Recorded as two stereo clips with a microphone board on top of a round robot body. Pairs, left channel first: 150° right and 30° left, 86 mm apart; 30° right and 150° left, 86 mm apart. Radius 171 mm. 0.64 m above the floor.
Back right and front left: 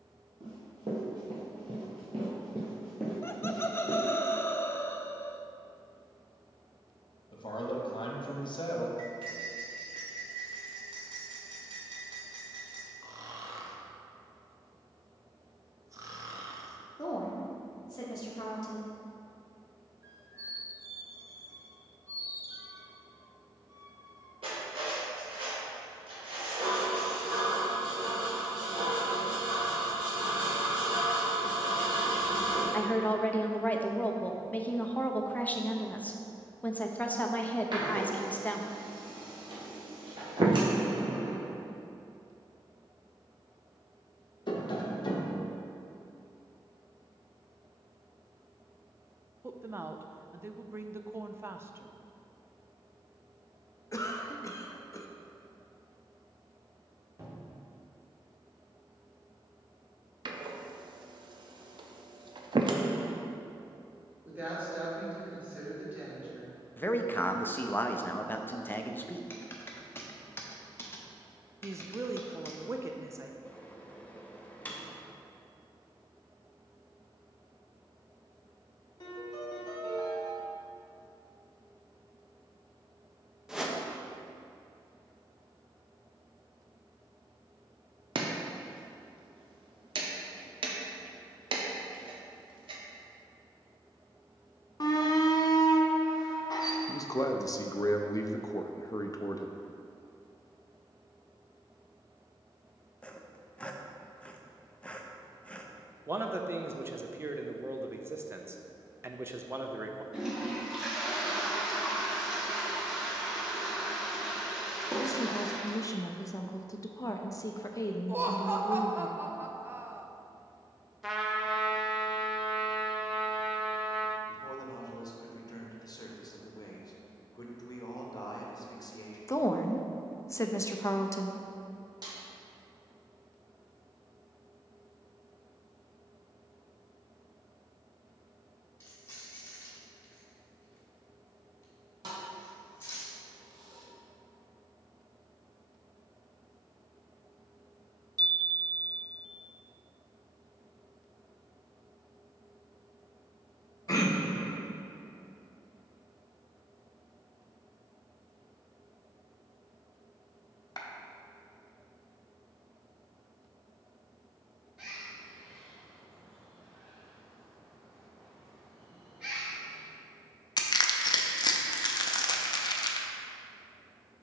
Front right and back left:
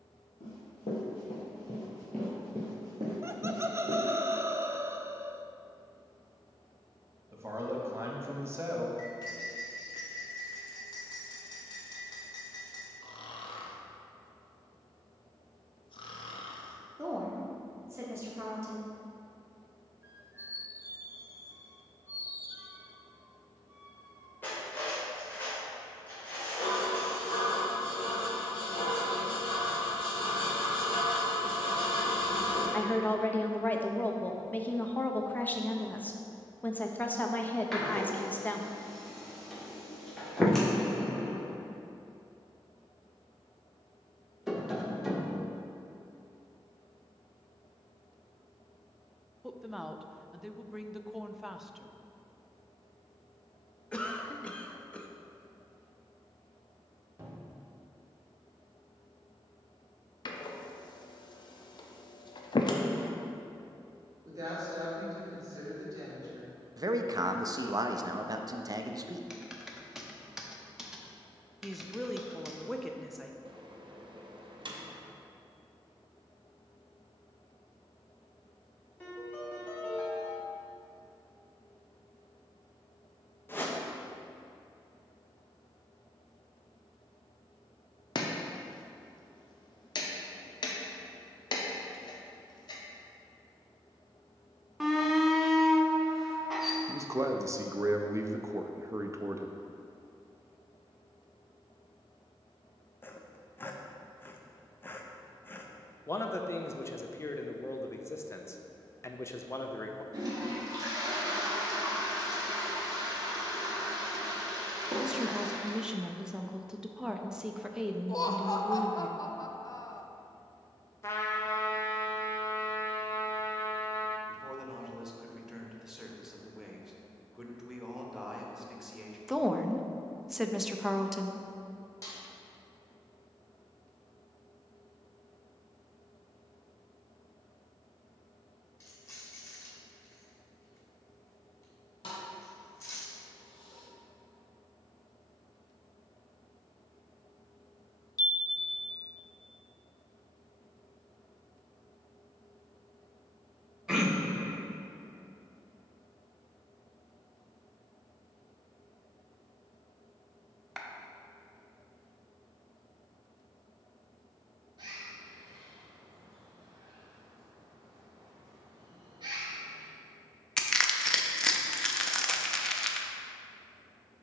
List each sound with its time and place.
0.4 s running footsteps: 20° right, 1.8 m; by 4.0 s 130° left, 1.8 m
3.2 s laughter: 175° left, 0.5 m
7.3 s a man speaking: 150° right, 1.0 m
9.0 s cutlery clinking: 10° left, 0.8 m
13.0 s snoring: 20° right, 0.7 m
17.0 s a woman speaking: 160° right, 0.9 m
20.0 s a squeak: 85° left, 0.9 m
24.4 s cutlery clinking: 40° left, 1.6 m
26.6 s dishes clattering: 5° right, 1.7 m
32.7 s a woman speaking: 90° right, 0.7 m
37.7 s a door slam: 55° left, 1.6 m
44.5 s tapping: 125° right, 0.8 m
49.4 s a woman speaking: 65° left, 0.5 m
53.9 s a cough: 105° right, 0.8 m
57.2 s a cupboard door: 85° left, 1.2 m
60.2 s a door slam: straight ahead, 0.6 m
64.2 s a woman speaking: 100° left, 1.7 m
66.8 s a man speaking: 155° left, 0.6 m
69.3 s typing on a keyboard: 130° right, 1.0 m
71.6 s a woman speaking: 60° left, 0.6 m
73.5 s a microwave: 140° left, 0.8 m
79.0 s a piano: 100° right, 0.8 m
83.5 s a whoosh: 45° right, 1.0 m
88.2 s chopping: 5° left, 0.6 m
94.8 s a shout: 120° right, 1.0 m
96.9 s a man speaking: 170° right, 0.6 m
103.0 s sawing: 80° right, 0.7 m
106.1 s a man speaking: 5° right, 0.7 m
110.1 s a toilet flushing: 110° left, 1.6 m
115.0 s a woman speaking: 130° right, 0.6 m
118.1 s laughter: 20° right, 0.7 m
121.0 s a trumpet: 55° right, 0.9 m
124.3 s a man speaking: 125° right, 1.1 m
129.3 s a woman speaking: 125° right, 0.6 m
132.0 s a snare drum: 15° left, 1.9 m
138.8 s keys jangling: 85° right, 1.4 m
142.0 s a thud: 10° right, 0.7 m
148.2 s a chime: straight ahead, 0.9 m
153.9 s throat clearing: 130° right, 1.3 m
160.8 s a clap: 120° right, 0.9 m
164.8 s a bird: 115° left, 0.7 m
170.6 s crushing: 115° right, 0.6 m